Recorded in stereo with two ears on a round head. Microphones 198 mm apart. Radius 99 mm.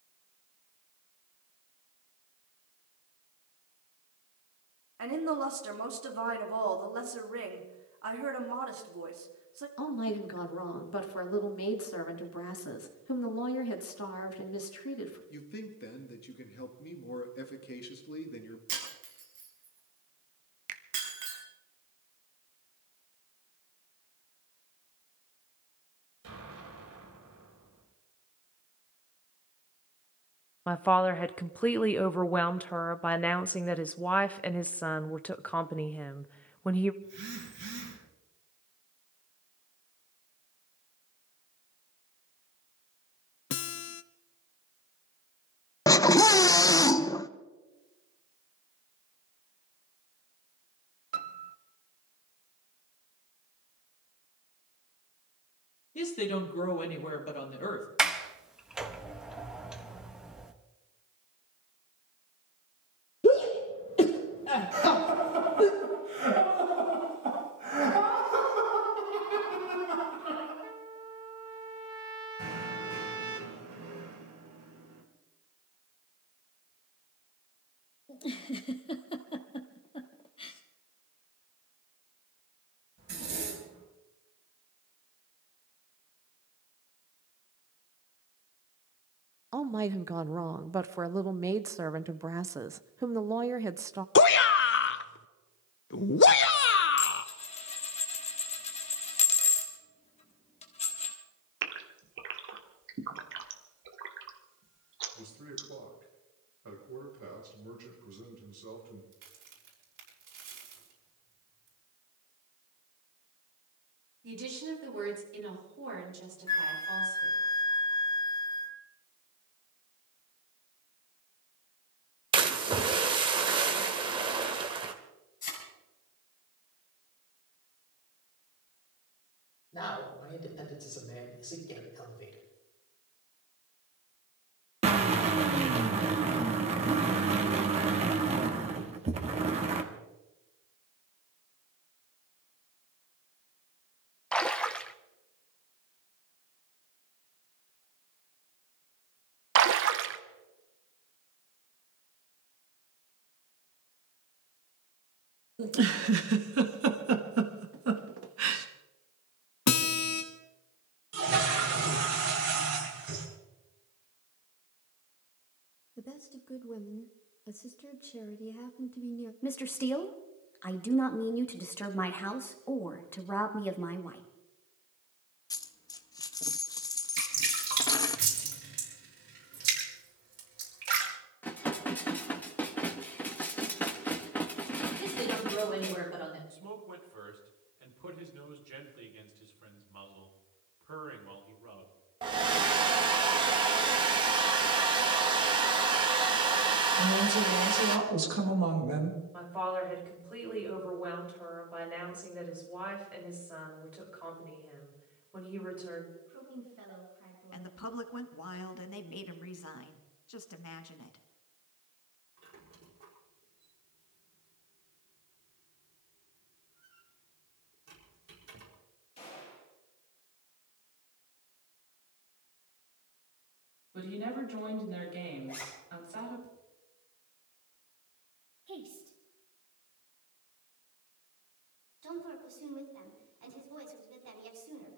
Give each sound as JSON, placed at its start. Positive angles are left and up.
{"t": 5.0, "sound": "a woman speaking", "side_deg": -65, "distance_m": 3.0}
{"t": 9.8, "sound": "a woman speaking", "side_deg": 70, "distance_m": 2.5}
{"t": 15.3, "sound": "a man speaking", "side_deg": 45, "distance_m": 2.0}
{"t": 18.7, "sound": "breaking glass", "side_deg": -55, "distance_m": 5.5}
{"t": 20.7, "sound": "a finger snap", "side_deg": -35, "distance_m": 1.0}
{"t": 26.2, "sound": "an explosion", "side_deg": -70, "distance_m": 8.5}
{"t": 30.7, "sound": "a woman speaking", "side_deg": 5, "distance_m": 0.6}
{"t": 37.0, "sound": "a phone buzzing", "side_deg": -50, "distance_m": 8.5}
{"t": 43.5, "sound": "a guitar", "side_deg": 55, "distance_m": 0.5}
{"t": 45.9, "sound": "a scream", "side_deg": 15, "distance_m": 0.6}
{"t": 51.1, "sound": "a piano", "side_deg": -40, "distance_m": 0.6}
{"t": 56.0, "sound": "a woman speaking", "side_deg": 35, "distance_m": 2.0}
{"t": 58.0, "sound": "a sliding door", "side_deg": -5, "distance_m": 1.2}
{"t": 63.2, "sound": "a shout", "side_deg": 30, "distance_m": 1.1}
{"t": 64.7, "sound": "laughter", "side_deg": -35, "distance_m": 7.0}
{"t": 70.6, "sound": "a trumpet", "side_deg": -20, "distance_m": 2.0}
{"t": 72.4, "sound": "knocking", "side_deg": -85, "distance_m": 4.5}
{"t": 78.1, "sound": "a giggle", "side_deg": 25, "distance_m": 1.0}
{"t": 83.0, "sound": "a zipper", "side_deg": -50, "distance_m": 4.5}
{"t": 89.5, "sound": "a woman speaking", "side_deg": -15, "distance_m": 0.6}
{"t": 94.2, "sound": "a shout", "side_deg": 55, "distance_m": 0.7}
{"t": 97.0, "sound": "dishes clattering", "side_deg": 30, "distance_m": 1.7}
{"t": 101.6, "sound": "a gasp", "side_deg": -55, "distance_m": 1.7}
{"t": 105.2, "sound": "a man speaking", "side_deg": -75, "distance_m": 5.0}
{"t": 109.1, "sound": "a crack", "side_deg": -60, "distance_m": 5.5}
{"t": 114.2, "sound": "a woman speaking", "side_deg": -55, "distance_m": 8.0}
{"t": 116.5, "sound": "a flute", "side_deg": 20, "distance_m": 1.0}
{"t": 122.3, "sound": "a splash", "side_deg": -25, "distance_m": 1.7}
{"t": 125.4, "sound": "a thud", "side_deg": 35, "distance_m": 5.0}
{"t": 129.7, "sound": "a man speaking", "side_deg": 20, "distance_m": 7.0}
{"t": 134.8, "sound": "a drill", "side_deg": -30, "distance_m": 1.7}
{"t": 144.3, "sound": "a splash", "side_deg": 5, "distance_m": 0.8}
{"t": 149.6, "sound": "a splash", "side_deg": -60, "distance_m": 0.8}
{"t": 155.6, "sound": "a giggle", "side_deg": -70, "distance_m": 1.5}
{"t": 159.7, "sound": "a guitar", "side_deg": 85, "distance_m": 1.8}
{"t": 161.1, "sound": "a toilet flushing", "side_deg": -80, "distance_m": 7.0}
{"t": 166.0, "sound": "a woman speaking", "side_deg": 10, "distance_m": 1.4}
{"t": 169.4, "sound": "a woman speaking", "side_deg": 10, "distance_m": 1.7}
{"t": 175.5, "sound": "a dropped coin", "side_deg": 15, "distance_m": 0.6}
{"t": 177.2, "sound": "dripping", "side_deg": -60, "distance_m": 5.0}
{"t": 181.4, "sound": "dishes clattering", "side_deg": 10, "distance_m": 1.3}
{"t": 185.0, "sound": "a woman speaking", "side_deg": -10, "distance_m": 8.0}
{"t": 186.5, "sound": "a man speaking", "side_deg": -80, "distance_m": 4.0}
{"t": 192.2, "sound": "a hair dryer", "side_deg": -20, "distance_m": 1.5}
{"t": 197.0, "sound": "a woman speaking", "side_deg": -70, "distance_m": 6.0}
{"t": 199.3, "sound": "a woman speaking", "side_deg": -5, "distance_m": 7.0}
{"t": 206.1, "sound": "a woman speaking", "side_deg": -85, "distance_m": 6.5}
{"t": 207.5, "sound": "a woman speaking", "side_deg": 75, "distance_m": 1.4}
{"t": 212.4, "sound": "a squeak", "side_deg": -50, "distance_m": 5.0}
{"t": 219.2, "sound": "a gunshot", "side_deg": 25, "distance_m": 5.5}
{"t": 223.9, "sound": "a woman speaking", "side_deg": -50, "distance_m": 8.5}
{"t": 225.5, "sound": "a zipper", "side_deg": 10, "distance_m": 5.5}
{"t": 228.7, "sound": "a woman speaking", "side_deg": -40, "distance_m": 3.5}
{"t": 232.0, "sound": "a woman speaking", "side_deg": -80, "distance_m": 9.0}